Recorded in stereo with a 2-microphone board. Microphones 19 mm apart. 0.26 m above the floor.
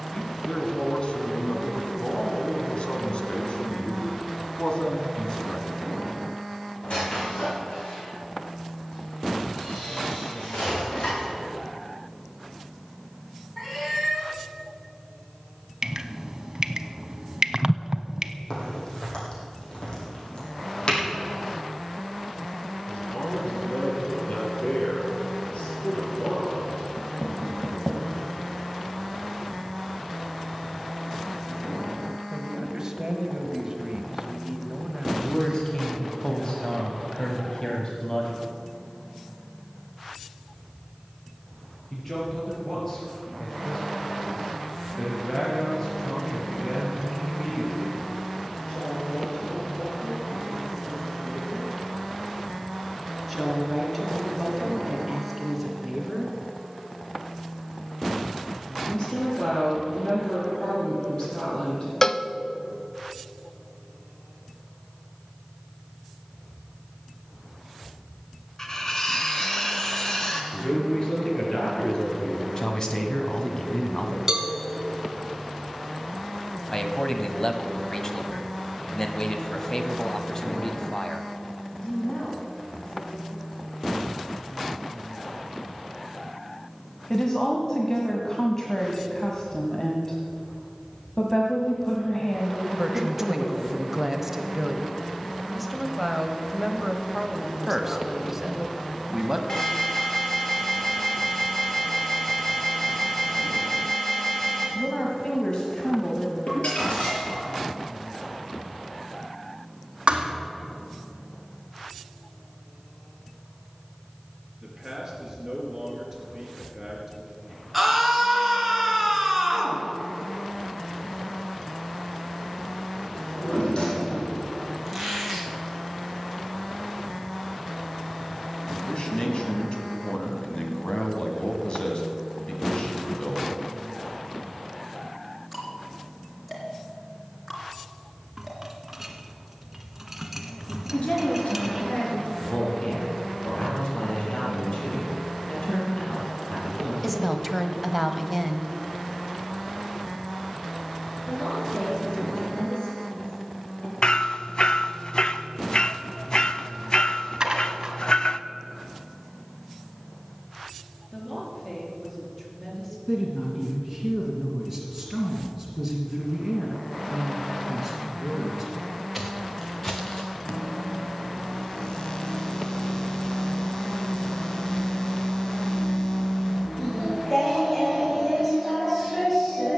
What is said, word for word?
There's always a feeling of withdrawal all of a sudden states from you wasn't interesting. Of these dreams, we need no analysis. Words came to focus down on turning Kieran's blood. He jumped up at once. Then dragged out his tongue and began talking immediately. Shall I write to Uncle Buckle and ask him as a favor? Mister McLeod, a member of Parliament from Scotland. A doctor is up here. Shall we stay here all the evening, nothing? I accordingly leveled a breech loader, and then waited for a favorable opportunity to fire. It is altogether contrary to custom, and... But Beverly put her hand over... Bertram twinkled and glanced at Billy. Mister McLeod, a member of Parliament from First, Scotland, he said, we must... When our fingers trembled in the... The past is no longer to be a guide to... You push nature into a corner and then growl like all possessed because she rebelled. Isabel turned about again. The long day was a tremendous success. The long fade was a tremendous... They did not even hear the noise of stones whizzing through the air, and thanks to words...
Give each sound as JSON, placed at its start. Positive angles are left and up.
{"t": 0.1, "sound": "a man speaking", "side_deg": 60, "distance_m": 2.0}
{"t": 6.8, "sound": "a squeak", "side_deg": 70, "distance_m": 5.0}
{"t": 13.6, "sound": "a cat meowing", "side_deg": 0, "distance_m": 4.0}
{"t": 15.8, "sound": "dripping", "side_deg": -30, "distance_m": 0.7}
{"t": 18.5, "sound": "a crack", "side_deg": 45, "distance_m": 5.5}
{"t": 22.9, "sound": "a man speaking", "side_deg": 80, "distance_m": 5.0}
{"t": 27.0, "sound": "knocking", "side_deg": -20, "distance_m": 1.4}
{"t": 32.3, "sound": "a man speaking", "side_deg": -30, "distance_m": 1.6}
{"t": 35.2, "sound": "a man speaking", "side_deg": 40, "distance_m": 1.7}
{"t": 41.9, "sound": "a man speaking", "side_deg": 15, "distance_m": 5.0}
{"t": 48.7, "sound": "a woman speaking", "side_deg": 55, "distance_m": 6.0}
{"t": 53.3, "sound": "a woman speaking", "side_deg": 0, "distance_m": 3.0}
{"t": 58.9, "sound": "a woman speaking", "side_deg": 30, "distance_m": 6.0}
{"t": 62.0, "sound": "a cowbell", "side_deg": 25, "distance_m": 0.6}
{"t": 68.6, "sound": "cutlery clinking", "side_deg": 30, "distance_m": 1.9}
{"t": 70.5, "sound": "a man speaking", "side_deg": 35, "distance_m": 5.5}
{"t": 72.6, "sound": "a man speaking", "side_deg": 40, "distance_m": 2.0}
{"t": 74.3, "sound": "a cowbell", "side_deg": -25, "distance_m": 2.0}
{"t": 76.7, "sound": "a man speaking", "side_deg": 30, "distance_m": 1.3}
{"t": 81.7, "sound": "a woman speaking", "side_deg": 45, "distance_m": 2.5}
{"t": 87.1, "sound": "a woman speaking", "side_deg": 25, "distance_m": 1.5}
{"t": 92.8, "sound": "a woman speaking", "side_deg": -15, "distance_m": 1.1}
{"t": 95.5, "sound": "a woman speaking", "side_deg": 0, "distance_m": 1.4}
{"t": 97.7, "sound": "a man speaking", "side_deg": -15, "distance_m": 1.5}
{"t": 99.5, "sound": "an alarm", "side_deg": 30, "distance_m": 5.5}
{"t": 104.8, "sound": "a woman speaking", "side_deg": 45, "distance_m": 1.8}
{"t": 106.5, "sound": "crumpling", "side_deg": 75, "distance_m": 6.0}
{"t": 110.1, "sound": "a thud", "side_deg": -70, "distance_m": 1.5}
{"t": 114.6, "sound": "a man speaking", "side_deg": -20, "distance_m": 4.5}
{"t": 117.7, "sound": "a scream", "side_deg": 0, "distance_m": 3.0}
{"t": 123.2, "sound": "a drawer", "side_deg": 50, "distance_m": 5.0}
{"t": 124.8, "sound": "a squeak", "side_deg": -5, "distance_m": 5.0}
{"t": 128.7, "sound": "a man speaking", "side_deg": 50, "distance_m": 2.0}
{"t": 135.5, "sound": "ticking", "side_deg": 10, "distance_m": 3.5}
{"t": 138.4, "sound": "a rattle", "side_deg": -15, "distance_m": 1.5}
{"t": 140.9, "sound": "a woman speaking", "side_deg": 70, "distance_m": 4.0}
{"t": 142.4, "sound": "a man speaking", "side_deg": 65, "distance_m": 6.0}
{"t": 147.0, "sound": "a woman speaking", "side_deg": 0, "distance_m": 1.1}
{"t": 151.3, "sound": "a woman speaking", "side_deg": 45, "distance_m": 5.0}
{"t": 154.0, "sound": "hammering", "side_deg": 45, "distance_m": 0.5}
{"t": 157.4, "sound": "dishes clattering", "side_deg": -40, "distance_m": 1.9}
{"t": 161.1, "sound": "a woman speaking", "side_deg": 15, "distance_m": 4.5}
{"t": 163.1, "sound": "a woman speaking", "side_deg": 10, "distance_m": 2.5}
{"t": 169.1, "sound": "footsteps", "side_deg": 0, "distance_m": 2.0}
{"t": 170.5, "sound": "a microwave", "side_deg": 40, "distance_m": 1.8}
{"t": 176.8, "sound": "singing", "side_deg": 10, "distance_m": 6.5}